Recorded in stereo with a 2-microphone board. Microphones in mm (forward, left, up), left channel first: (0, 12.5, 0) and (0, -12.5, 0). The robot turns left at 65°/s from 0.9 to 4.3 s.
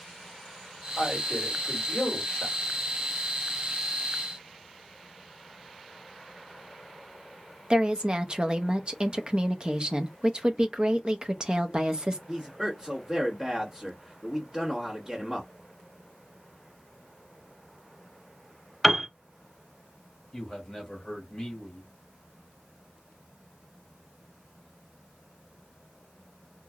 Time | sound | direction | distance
1.0 | a man speaking | 160° right | 2 m
7.7 | a woman speaking | 35° right (ahead or behind) | 0.5 m
12.3 | a man speaking | 15° right (ahead or behind) | 1.6 m
18.8 | a piano | 5° left (ahead or behind) | 0.7 m
20.3 | a man speaking | 25° left (ahead or behind) | 1.8 m